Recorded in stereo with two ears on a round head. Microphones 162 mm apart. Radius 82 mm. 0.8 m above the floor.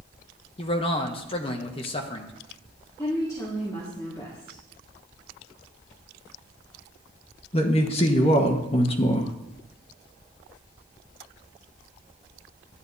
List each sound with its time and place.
0.6 s a man speaking: 30° left (ahead or behind), 0.9 m
3.0 s a woman speaking: 15° left (ahead or behind), 1.7 m
7.5 s a man speaking: 35° left (ahead or behind), 1.1 m